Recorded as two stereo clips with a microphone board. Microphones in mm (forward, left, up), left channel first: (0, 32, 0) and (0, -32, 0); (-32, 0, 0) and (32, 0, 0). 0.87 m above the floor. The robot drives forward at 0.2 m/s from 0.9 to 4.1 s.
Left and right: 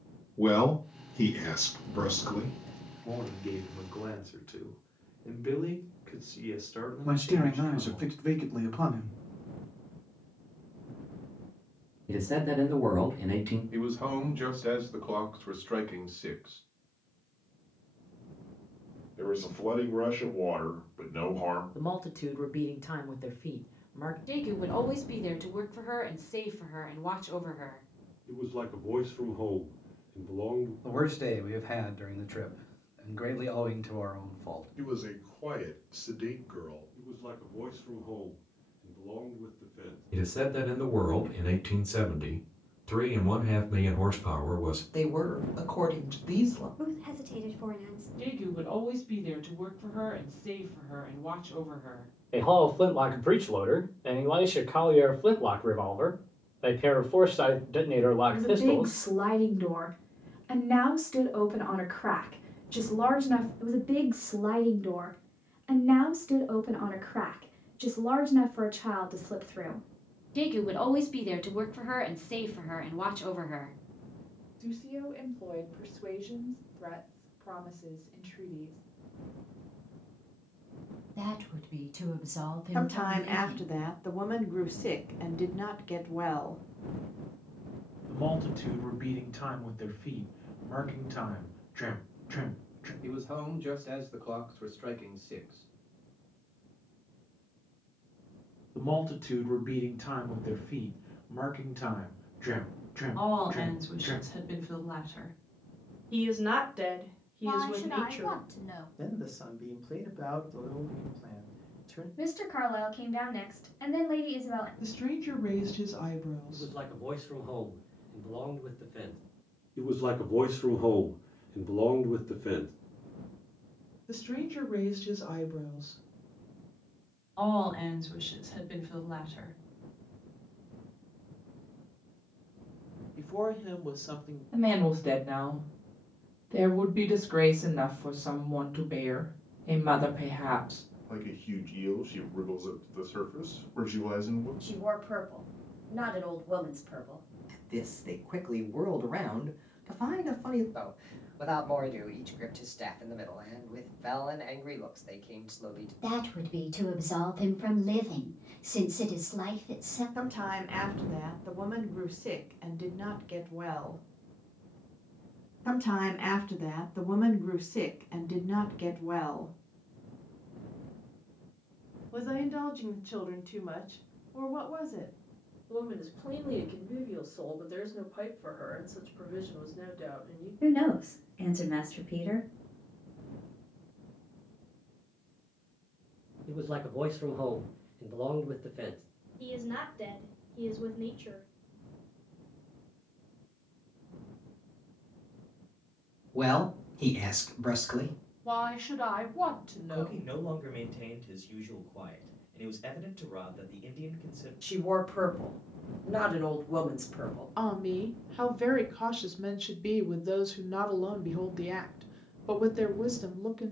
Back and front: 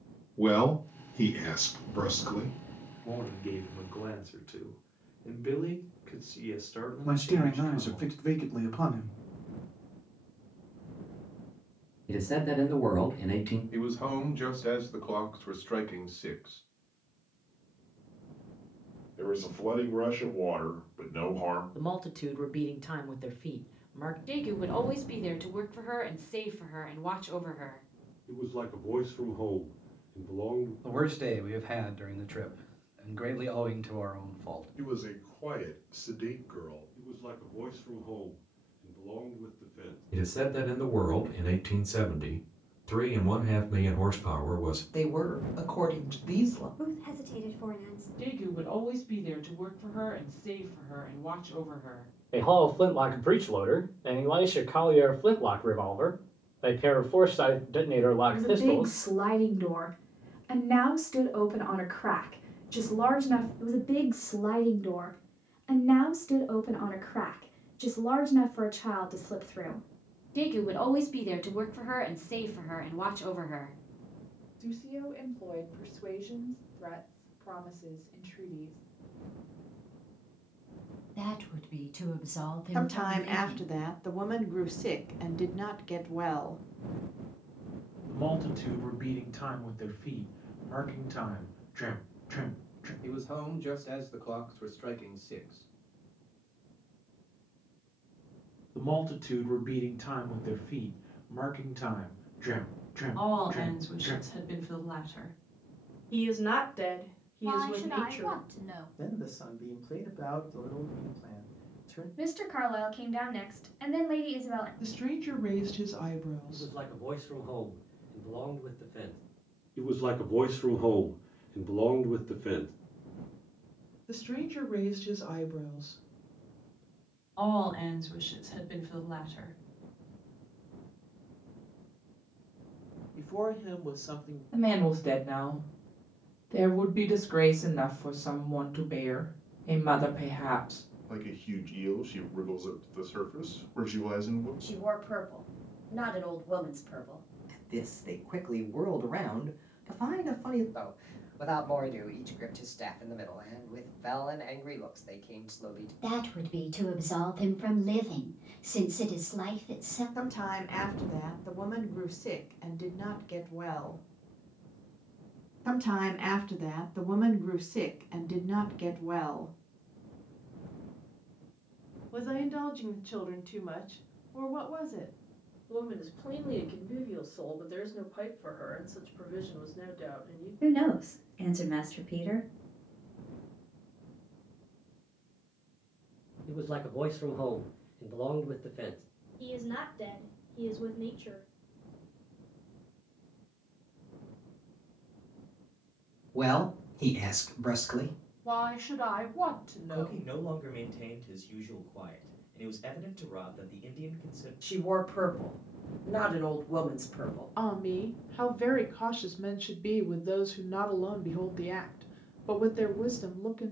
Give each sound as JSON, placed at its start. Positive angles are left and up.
{"t": 0.4, "sound": "a man speaking", "azimuth_deg": 120, "distance_m": 0.9}
{"t": 3.0, "sound": "a man speaking", "azimuth_deg": 130, "distance_m": 0.9}
{"t": 7.0, "sound": "a man speaking", "azimuth_deg": -150, "distance_m": 1.3}
{"t": 12.1, "sound": "a man speaking", "azimuth_deg": -130, "distance_m": 1.6}
{"t": 13.7, "sound": "a man speaking", "azimuth_deg": -140, "distance_m": 0.8}
{"t": 19.2, "sound": "a man speaking", "azimuth_deg": 145, "distance_m": 1.2}
{"t": 21.8, "sound": "a man speaking", "azimuth_deg": 105, "distance_m": 0.6}
{"t": 24.3, "sound": "a woman speaking", "azimuth_deg": 110, "distance_m": 0.7}
{"t": 28.3, "sound": "a man speaking", "azimuth_deg": 165, "distance_m": 1.9}
{"t": 30.8, "sound": "a man speaking", "azimuth_deg": 70, "distance_m": 0.5}
{"t": 34.8, "sound": "a man speaking", "azimuth_deg": -155, "distance_m": 0.9}
{"t": 37.0, "sound": "a man speaking", "azimuth_deg": 115, "distance_m": 1.6}
{"t": 40.1, "sound": "a man speaking", "azimuth_deg": 170, "distance_m": 2.5}
{"t": 44.9, "sound": "a woman speaking", "azimuth_deg": 130, "distance_m": 1.2}
{"t": 46.8, "sound": "a woman speaking", "azimuth_deg": -150, "distance_m": 0.6}
{"t": 48.2, "sound": "a woman speaking", "azimuth_deg": 180, "distance_m": 1.2}
{"t": 52.3, "sound": "a man speaking", "azimuth_deg": 160, "distance_m": 2.0}
{"t": 58.3, "sound": "a woman speaking", "azimuth_deg": 160, "distance_m": 1.5}
{"t": 63.6, "sound": "a woman speaking", "azimuth_deg": -145, "distance_m": 1.0}
{"t": 70.3, "sound": "a woman speaking", "azimuth_deg": 155, "distance_m": 0.6}
{"t": 74.6, "sound": "a woman speaking", "azimuth_deg": 165, "distance_m": 1.5}
{"t": 81.2, "sound": "a woman speaking", "azimuth_deg": -120, "distance_m": 0.9}
{"t": 82.7, "sound": "a woman speaking", "azimuth_deg": 110, "distance_m": 0.6}
{"t": 88.1, "sound": "a man speaking", "azimuth_deg": 150, "distance_m": 1.6}
{"t": 93.0, "sound": "a man speaking", "azimuth_deg": -150, "distance_m": 1.3}
{"t": 98.8, "sound": "a man speaking", "azimuth_deg": 135, "distance_m": 0.8}
{"t": 103.2, "sound": "a woman speaking", "azimuth_deg": 145, "distance_m": 2.0}
{"t": 106.1, "sound": "a woman speaking", "azimuth_deg": -150, "distance_m": 0.9}
{"t": 107.4, "sound": "a woman speaking", "azimuth_deg": 55, "distance_m": 0.6}
{"t": 109.0, "sound": "a man speaking", "azimuth_deg": 175, "distance_m": 0.9}
{"t": 112.2, "sound": "a woman speaking", "azimuth_deg": 100, "distance_m": 0.9}
{"t": 114.8, "sound": "a woman speaking", "azimuth_deg": 100, "distance_m": 0.9}
{"t": 116.5, "sound": "a man speaking", "azimuth_deg": 160, "distance_m": 1.0}
{"t": 119.8, "sound": "a man speaking", "azimuth_deg": 115, "distance_m": 1.6}
{"t": 124.1, "sound": "a woman speaking", "azimuth_deg": 130, "distance_m": 1.1}
{"t": 127.4, "sound": "a woman speaking", "azimuth_deg": 165, "distance_m": 2.5}
{"t": 133.2, "sound": "a woman speaking", "azimuth_deg": 145, "distance_m": 0.7}
{"t": 134.5, "sound": "a woman speaking", "azimuth_deg": -145, "distance_m": 1.3}
{"t": 141.1, "sound": "a man speaking", "azimuth_deg": 95, "distance_m": 0.9}
{"t": 144.6, "sound": "a woman speaking", "azimuth_deg": -130, "distance_m": 0.8}
{"t": 147.5, "sound": "a man speaking", "azimuth_deg": -35, "distance_m": 0.6}
{"t": 150.7, "sound": "a man speaking", "azimuth_deg": -170, "distance_m": 1.5}
{"t": 156.0, "sound": "a woman speaking", "azimuth_deg": 125, "distance_m": 1.7}
{"t": 160.2, "sound": "a woman speaking", "azimuth_deg": -150, "distance_m": 0.8}
{"t": 165.7, "sound": "a woman speaking", "azimuth_deg": 60, "distance_m": 0.8}
{"t": 172.1, "sound": "a woman speaking", "azimuth_deg": 125, "distance_m": 0.6}
{"t": 175.7, "sound": "a woman speaking", "azimuth_deg": 150, "distance_m": 1.4}
{"t": 180.6, "sound": "a woman speaking", "azimuth_deg": 105, "distance_m": 0.8}
{"t": 186.5, "sound": "a man speaking", "azimuth_deg": -140, "distance_m": 0.5}
{"t": 189.4, "sound": "a woman speaking", "azimuth_deg": 155, "distance_m": 2.0}
{"t": 196.3, "sound": "a man speaking", "azimuth_deg": 160, "distance_m": 2.5}
{"t": 198.4, "sound": "a woman speaking", "azimuth_deg": 160, "distance_m": 0.9}
{"t": 199.9, "sound": "a man speaking", "azimuth_deg": 145, "distance_m": 1.8}
{"t": 204.6, "sound": "a woman speaking", "azimuth_deg": 175, "distance_m": 1.4}
{"t": 207.6, "sound": "a woman speaking", "azimuth_deg": -160, "distance_m": 0.5}